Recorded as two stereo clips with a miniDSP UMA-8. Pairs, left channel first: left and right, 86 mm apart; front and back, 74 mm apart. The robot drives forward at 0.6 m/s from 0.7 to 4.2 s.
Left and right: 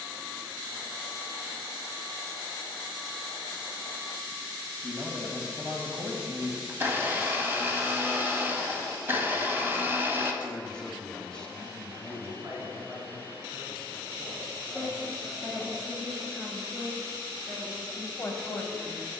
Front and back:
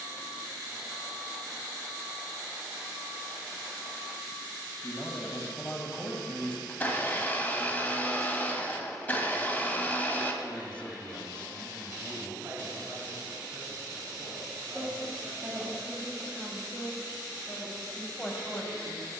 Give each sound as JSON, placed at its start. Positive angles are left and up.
{"t": 4.8, "sound": "a man speaking", "azimuth_deg": -45, "distance_m": 1.2}
{"t": 6.7, "sound": "a blender", "azimuth_deg": -50, "distance_m": 1.4}
{"t": 10.4, "sound": "a man speaking", "azimuth_deg": 30, "distance_m": 1.2}
{"t": 12.4, "sound": "a man speaking", "azimuth_deg": -145, "distance_m": 2.5}
{"t": 14.7, "sound": "a woman speaking", "azimuth_deg": -160, "distance_m": 1.5}
{"t": 16.7, "sound": "a woman speaking", "azimuth_deg": -40, "distance_m": 3.0}
{"t": 18.2, "sound": "a woman speaking", "azimuth_deg": 70, "distance_m": 1.5}